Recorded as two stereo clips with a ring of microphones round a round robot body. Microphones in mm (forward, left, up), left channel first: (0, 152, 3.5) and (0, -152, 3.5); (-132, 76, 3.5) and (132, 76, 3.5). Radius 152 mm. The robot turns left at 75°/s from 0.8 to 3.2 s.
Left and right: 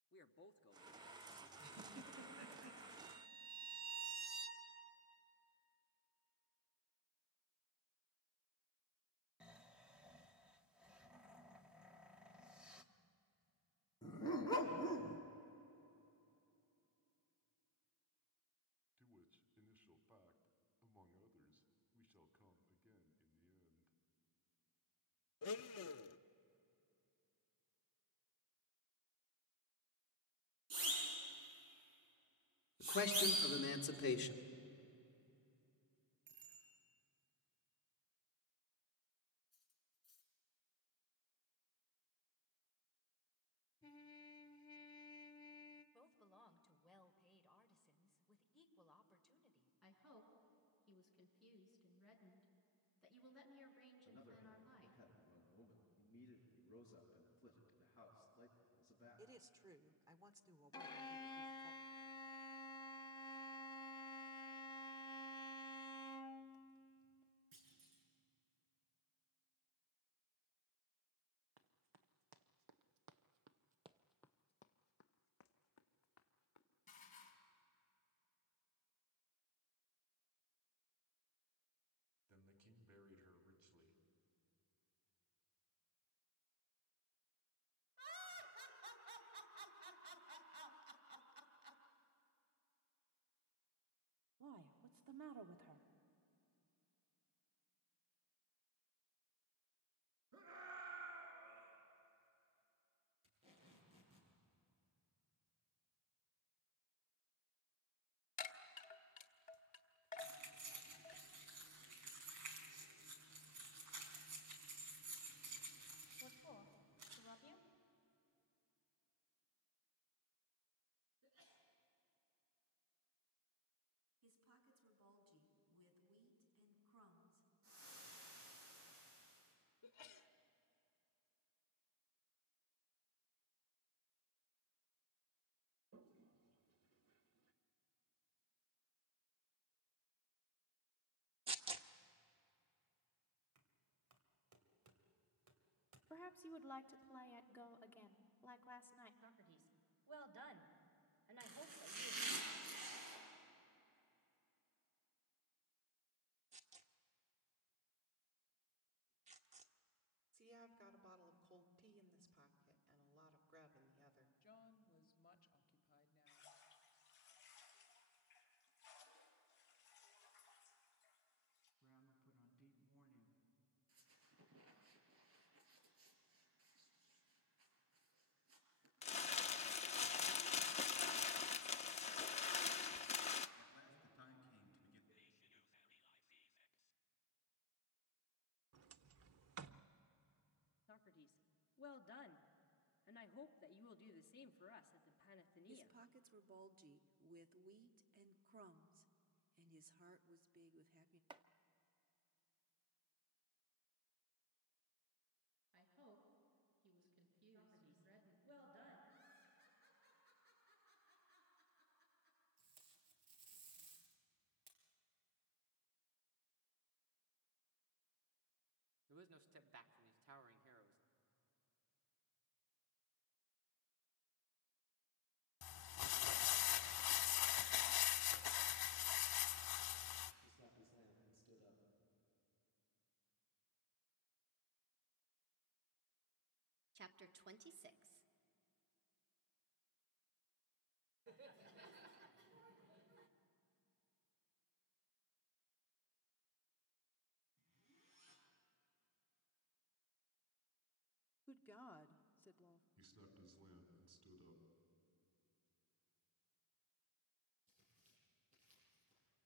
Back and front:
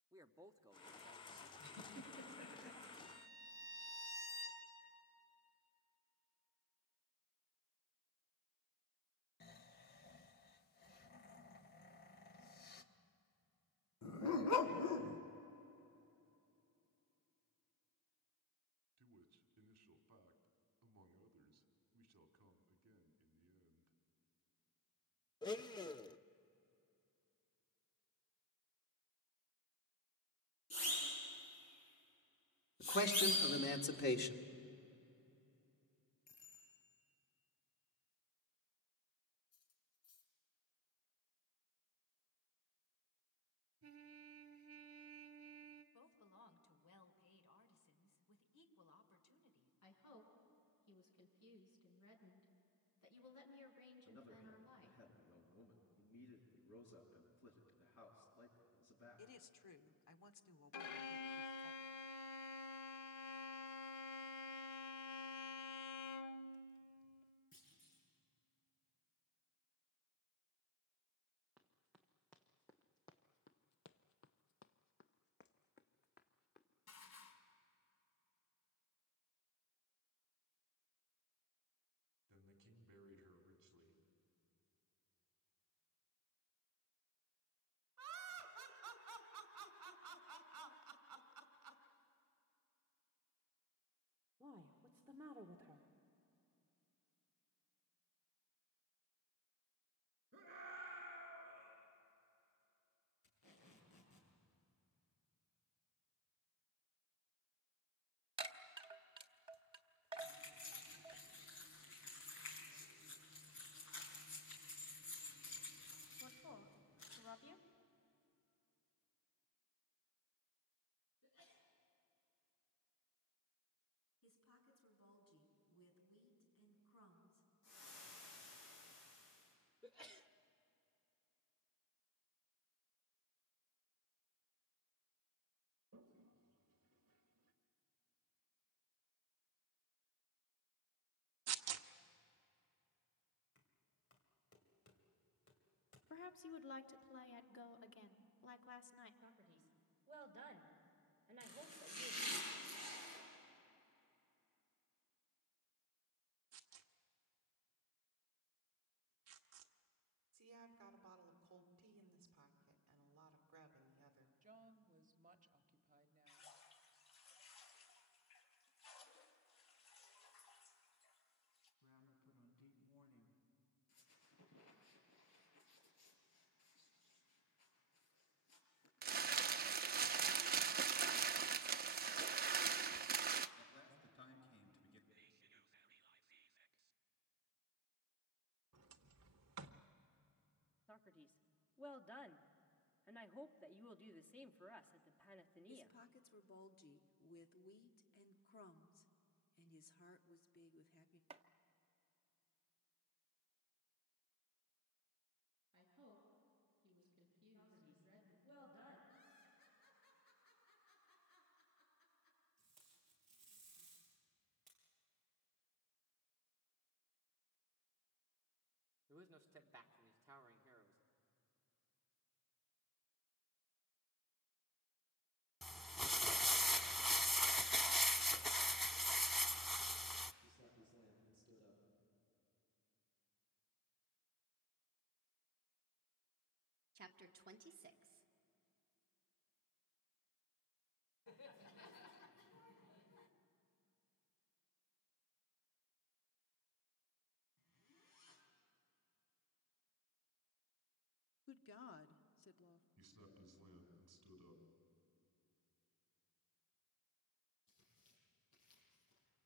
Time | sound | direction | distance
0.1 | a man speaking | 70° left | 1.0 m
1.6 | a giggle | 25° right | 7 m
3.0 | a violin | 110° right | 2 m
9.4 | snoring | 175° right | 1.1 m
14.0 | a dog barking | 170° left | 2.5 m
19.0 | a man speaking | 5° right | 1.7 m
25.4 | a blender | 110° left | 0.7 m
30.7 | a siren | 110° right | 9.5 m
32.8 | a man speaking | 140° left | 2.0 m
36.3 | a bicycle bell | 115° right | 7.5 m
39.5 | cutlery clinking | straight behind | 4.5 m
43.8 | a trumpet | 15° left | 1.3 m
45.9 | a woman speaking | straight behind | 2.5 m
49.8 | a woman speaking | straight behind | 5.5 m
54.0 | a man speaking | 170° left | 5.5 m
59.2 | a woman speaking | 170° right | 1.2 m
60.7 | a violin | 165° left | 1.0 m
67.5 | a clunk | 115° right | 6 m
71.6 | running footsteps | 85° right | 2 m
76.9 | dishes clattering | 155° left | 3 m
82.3 | a man speaking | 55° right | 3.5 m
88.0 | laughter | 30° right | 3 m
94.4 | a woman speaking | 80° right | 1.0 m
100.3 | a scream | 60° right | 5.5 m
103.2 | tape being pulled | 160° right | 7.5 m
108.4 | a chime | 50° left | 1.4 m
110.2 | keys jangling | 130° right | 4.5 m
116.2 | a woman speaking | 150° left | 2.5 m
121.2 | a sneeze | 135° right | 8 m
124.2 | a woman speaking | 130° right | 4.5 m
127.6 | frying | 140° right | 8.5 m
129.8 | a sneeze | 95° left | 1.4 m
135.9 | a toilet flushing | 45° right | 1.2 m
141.5 | tearing paper | 20° right | 0.9 m
143.6 | knocking | 125° right | 2.5 m
146.1 | a woman speaking | 170° left | 1.5 m
149.2 | a man speaking | 65° right | 2.5 m
151.4 | chopping | 110° right | 6 m
156.5 | tearing paper | 25° right | 1.0 m
160.3 | a woman speaking | 35° right | 2 m
164.4 | a woman speaking | 45° left | 1.3 m
166.3 | a splash | 145° left | 3.5 m
171.8 | a woman speaking | straight behind | 4.5 m
173.9 | a squeak | 135° right | 4 m
179.0 | crumpling | 30° left | 0.7 m
183.6 | a man speaking | 135° left | 5.5 m
185.1 | whispering | 30° left | 0.7 m
188.7 | a sliding door | 45° right | 0.7 m
190.9 | a man speaking | 100° left | 1.3 m
195.7 | a woman speaking | 140° right | 0.9 m
201.3 | chopping | 35° right | 0.5 m
205.7 | a woman speaking | 75° right | 7.5 m
207.5 | a man speaking | 105° right | 9.5 m
209.1 | laughter | 150° right | 9.5 m
212.6 | tape being pulled | 90° right | 4 m
219.1 | a man speaking | 75° right | 1.3 m
225.6 | crumpling | 90° left | 1.1 m
230.4 | a man speaking | 105° right | 9.5 m
236.9 | a woman speaking | 45° right | 1.1 m
241.3 | laughter | 145° right | 1.7 m
247.6 | a zipper | 160° right | 4 m
251.5 | a woman speaking | 170° left | 1.0 m
253.0 | a man speaking | 45° right | 4.5 m
257.7 | tearing paper | 155° right | 9 m